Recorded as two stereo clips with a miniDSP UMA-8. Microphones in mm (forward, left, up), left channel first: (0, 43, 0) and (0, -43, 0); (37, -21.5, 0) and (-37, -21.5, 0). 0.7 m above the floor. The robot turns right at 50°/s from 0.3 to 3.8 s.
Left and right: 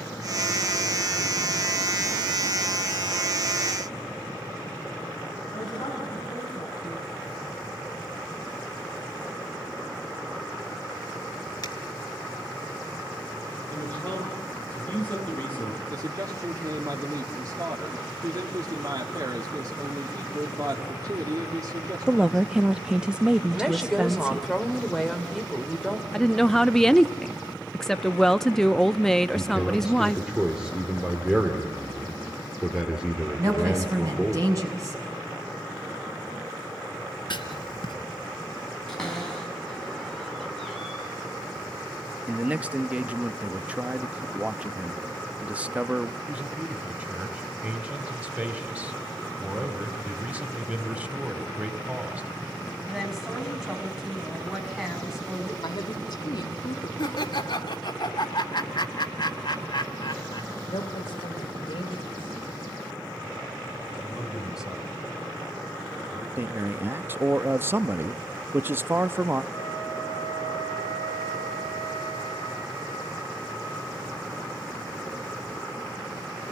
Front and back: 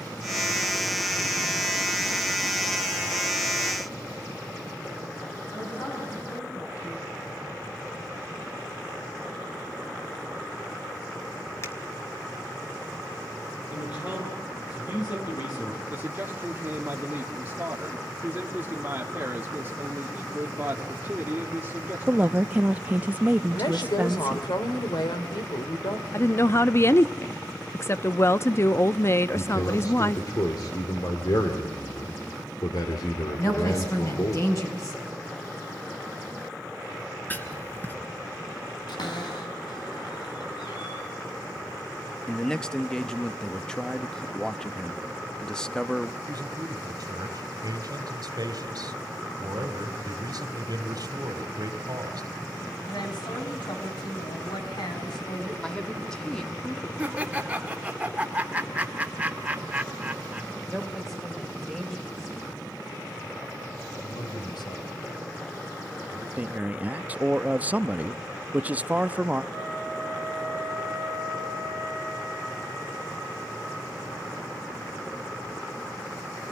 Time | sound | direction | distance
5.5 | a woman speaking | 45° left | 5.5 m
11.6 | a finger snap | 50° left | 2.5 m
13.7 | a man speaking | 20° left | 8.5 m
15.9 | a man speaking | 125° right | 1.9 m
22.1 | a woman speaking | 155° right | 0.6 m
23.5 | a woman speaking | straight ahead | 2.5 m
26.1 | a woman speaking | 10° left | 0.5 m
29.3 | a man speaking | 10° right | 2.5 m
33.4 | a woman speaking | 40° right | 7.5 m
37.3 | writing | 65° left | 3 m
38.9 | a cupboard door | 5° left | 6 m
42.3 | a man speaking | 60° right | 0.7 m
46.2 | a man speaking | 160° right | 3 m
52.9 | a woman speaking | 5° right | 5.5 m
55.6 | a woman speaking | 80° left | 1.9 m
57.0 | laughter | 115° left | 1.9 m
60.7 | a woman speaking | 90° left | 2 m
63.9 | a man speaking | 5° right | 4 m
66.4 | a man speaking | 130° right | 0.5 m
69.5 | a flute | 25° left | 9.5 m